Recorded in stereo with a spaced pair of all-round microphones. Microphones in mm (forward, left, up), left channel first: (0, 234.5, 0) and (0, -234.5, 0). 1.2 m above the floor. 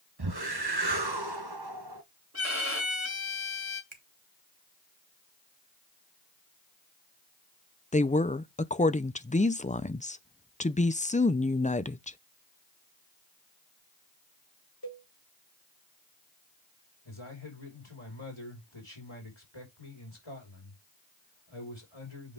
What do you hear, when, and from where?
0.2 s a whoosh: 55° right (ahead or behind), 1.2 m
2.3 s a violin: 30° right (ahead or behind), 1.9 m
3.9 s a finger snap: 75° right (ahead or behind), 1.6 m
7.9 s a woman speaking: 15° left (ahead or behind), 0.5 m
14.8 s a cowbell: 50° left (ahead or behind), 5.5 m
17.1 s a man speaking: 85° left, 5.5 m